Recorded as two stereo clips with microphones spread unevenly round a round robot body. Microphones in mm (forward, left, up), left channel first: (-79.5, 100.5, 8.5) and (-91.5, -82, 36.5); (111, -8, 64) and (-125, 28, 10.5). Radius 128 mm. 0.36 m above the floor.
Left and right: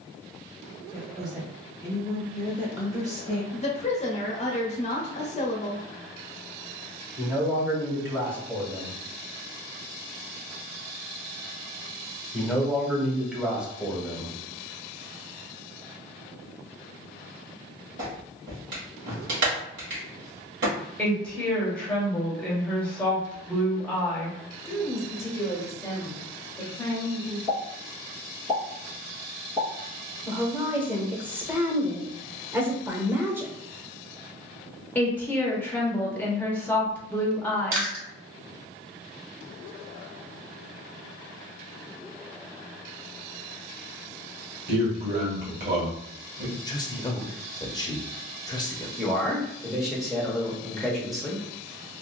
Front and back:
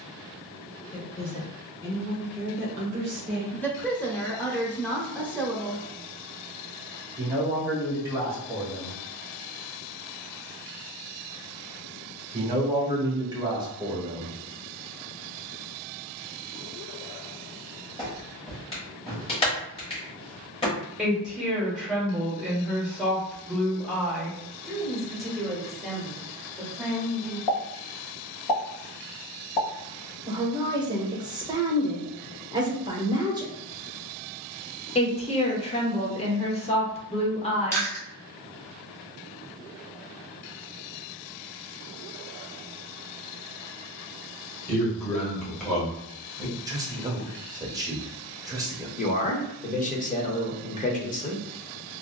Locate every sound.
0.9 s a woman speaking: 30° left, 1.0 m; by 3.4 s 135° right, 1.3 m
3.5 s a woman speaking: 85° left, 1.1 m
7.2 s a man speaking: 175° right, 1.3 m
12.3 s a man speaking: 170° left, 1.1 m
18.0 s a clap: 80° right, 1.8 m
21.0 s a woman speaking: 130° left, 1.3 m
24.6 s a woman speaking: 110° left, 1.3 m
27.5 s a pop: 15° right, 0.8 m
30.3 s a woman speaking: straight behind, 0.9 m
35.0 s a woman speaking: 50° left, 0.9 m
37.7 s chewing: 90° right, 1.0 m
44.7 s a man speaking: 105° right, 1.9 m
46.7 s a man speaking: 125° left, 0.9 m
49.0 s a man speaking: 25° left, 0.8 m